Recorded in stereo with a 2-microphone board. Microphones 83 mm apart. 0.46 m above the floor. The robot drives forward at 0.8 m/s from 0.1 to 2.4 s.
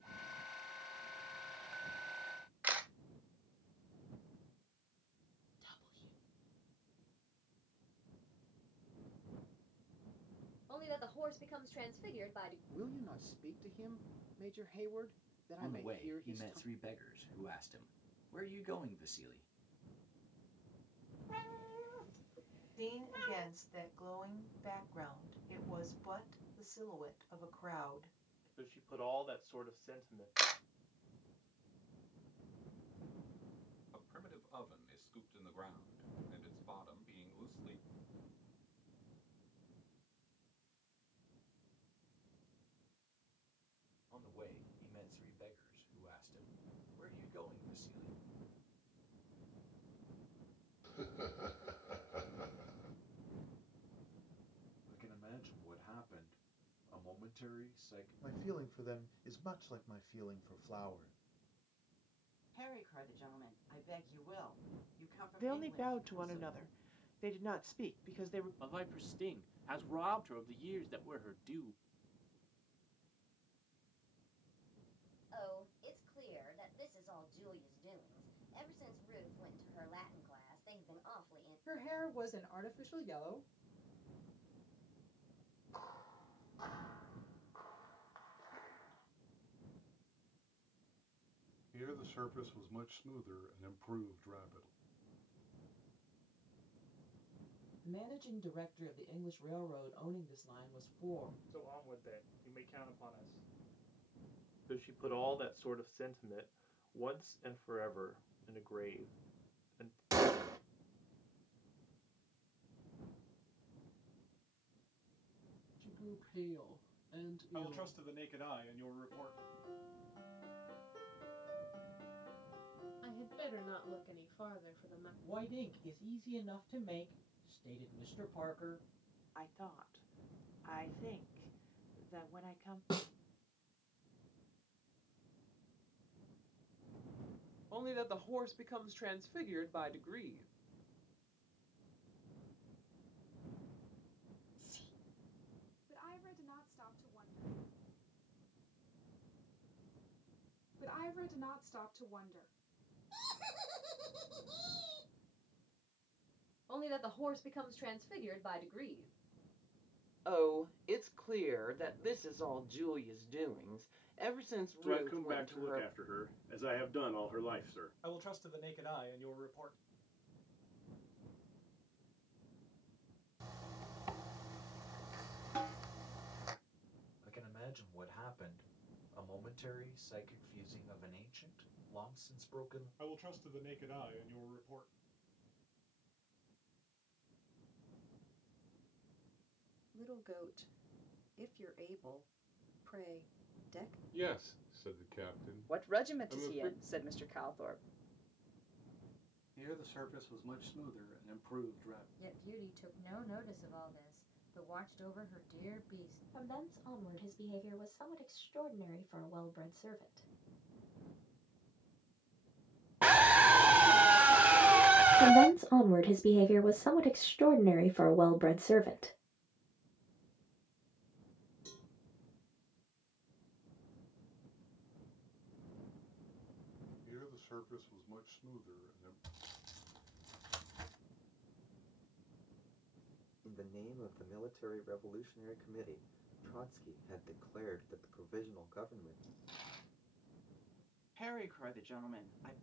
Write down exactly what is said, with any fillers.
Only that the horse becomes transfigured by... Will you not speak to him, Major Hayward, that I may hear his... On the way, he met three beggars who asked him, "Where are you going, Vasily?" Seen against that glowing background, it was but the silhouette of a crowd. But she put all that sort of sentiment... A primitive oven is scooped in the ground, and its bottom being loosely... On the way, he met three beggars who asked him, "Where are you going, Vasily?" I can imagine what happened. A momentary psych... My feeling for them is much like my feeling for flour. Harry, cried the gentleman, I beg you will. You come from They only England, bowed to one so... another. They did not speak, because they were... A viper's sting has robbed her of the years that were her due. Oh, it's clear that this is all Julia's doings. Ever since Ruth went to her Latin class, they've been awfully in... Her hair was an artificial yellow. Here the surface was much smoother and improved rapidly. The managing director of the English Railroad owning this line was formed. So onward then, you may count upon us. So she put all that sort of sentiment, once and forever, in a grave, and... She grew pale, and... I will trust to the naked eye in your report. I had better not look any farther for the ma- White ink is easy enough to make, stated Mister Parker. I thought, I think, that when I come... Only that the horse becomes transfigured by degrees. But Ivra did not stop to wonder. But Ivra did not stop to wonder. Only that the horse becomes transfigured by degrees. Oh, it's clear that this is all Julia's doings, ever since Ruth... So I've come back to look her... after her, as I have done all her life, sir. I will trust to the naked eye in your report. I can imagine what happened. A momentary psychic fusing of an ancient, long since broken... I will trust to the naked eye in your report. Little goat, if you're able, pray, deck? Yes, said the captain. What regiment is he in? Said Mister Calthorpe. Here the surface was much smoother and improved rapidly. Yet Beauty took no notice of all this, but watched over her dear beast. From thence onward his behaviour was somewhat extraordinary for a well-bred servant. From thence onward his behaviour was somewhat extraordinary for a well-bred servant. Here the surface was much smoother and... In the name of the Military Revolutionary Committee, Trotsky had declared that the provisional government... Harry, cried the gentleman, I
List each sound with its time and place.
2.6 s a camera shutter: 20° right (ahead or behind), 1.1 m
5.6 s whispering: 60° left (ahead or behind), 2 m
10.7 s a woman speaking: 25° left (ahead or behind), 3 m
12.7 s a man speaking: 20° right (ahead or behind), 0.7 m
15.6 s a man speaking: 30° left (ahead or behind), 1.2 m
21.3 s a cat meowing: 30° left (ahead or behind), 2.5 m
22.8 s a woman speaking: 35° left (ahead or behind), 4.5 m
28.6 s a man speaking: 20° left (ahead or behind), 3 m
30.4 s a camera shutter: centre (ahead or behind), 1.0 m
33.9 s a man speaking: centre (ahead or behind), 2.5 m
44.1 s a man speaking: 35° left (ahead or behind), 4 m
50.8 s laughter: 30° left (ahead or behind), 1.7 m
54.9 s a man speaking: 30° left (ahead or behind), 2.5 m
58.2 s a man speaking: 50° left (ahead or behind), 1.2 m
62.5 s a woman speaking: 45° left (ahead or behind), 2.5 m
65.4 s a woman speaking: 15° left (ahead or behind), 0.7 m
68.6 s a man speaking: 5° right (ahead or behind), 0.8 m
75.3 s a woman speaking: 50° left (ahead or behind), 3.5 m
81.7 s a woman speaking: 35° left (ahead or behind), 1.2 m
85.7 s footsteps: 35° left (ahead or behind), 0.6 m; by 89.1 s 45° left (ahead or behind), 2 m
91.7 s a man speaking: 25° right (ahead or behind), 1.3 m
97.8 s a woman speaking: 60° left (ahead or behind), 2.5 m
101.5 s a man speaking: 35° left (ahead or behind), 1.0 m
104.7 s a man speaking: 25° left (ahead or behind), 1.0 m
110.1 s a gunshot: 40° right (ahead or behind), 0.6 m
115.8 s a woman speaking: 55° left (ahead or behind), 3.5 m
117.5 s a man speaking: 25° left (ahead or behind), 3 m
119.1 s a piano: 50° left (ahead or behind), 2 m
123.0 s a woman speaking: 70° left (ahead or behind), 2 m
125.2 s a man speaking: 60° left (ahead or behind), 2 m
129.3 s a woman speaking: 25° left (ahead or behind), 1.2 m
132.9 s a snare drum: 65° left (ahead or behind), 1.5 m
137.7 s a woman speaking: 30° right (ahead or behind), 0.9 m
144.6 s whispering: 15° left (ahead or behind), 3.5 m
145.9 s a woman speaking: 30° left (ahead or behind), 4 m
150.8 s a woman speaking: 40° left (ahead or behind), 3.5 m
153.1 s laughter: 5° right (ahead or behind), 1.5 m
156.7 s a woman speaking: 15° left (ahead or behind), 1.7 m
160.2 s a woman speaking: 20° right (ahead or behind), 1.0 m
164.8 s a man speaking: 30° left (ahead or behind), 3.5 m
168.0 s a man speaking: 45° left (ahead or behind), 1.8 m
173.4 s a zipper: 40° right (ahead or behind), 0.7 m
175.6 s a snare drum: 20° left (ahead or behind), 2.5 m
177.2 s a man speaking: 25° left (ahead or behind), 3.5 m
183.0 s a man speaking: 25° right (ahead or behind), 3 m
189.9 s a woman speaking: 30° right (ahead or behind), 1.1 m
194.1 s a man speaking: 25° right (ahead or behind), 0.9 m
195.7 s a woman speaking: centre (ahead or behind), 1.2 m
199.6 s a man speaking: 25° left (ahead or behind), 2.5 m
202.2 s a woman speaking: 45° left (ahead or behind), 1.2 m
206.3 s a woman speaking: 50° left (ahead or behind), 3 m
213.0 s a scream: 20° right (ahead or behind), 0.9 m
215.2 s a woman speaking: 25° left (ahead or behind), 1.1 m
221.7 s a cowbell: 30° left (ahead or behind), 4 m
227.1 s a man speaking: 50° left (ahead or behind), 2.5 m
229.2 s sawing: 50° right (ahead or behind), 0.9 m
233.4 s a man speaking: 30° left (ahead or behind), 4 m
239.2 s a dropped coin: 75° left (ahead or behind), 1.4 m
241.2 s a woman speaking: 5° left (ahead or behind), 1.3 m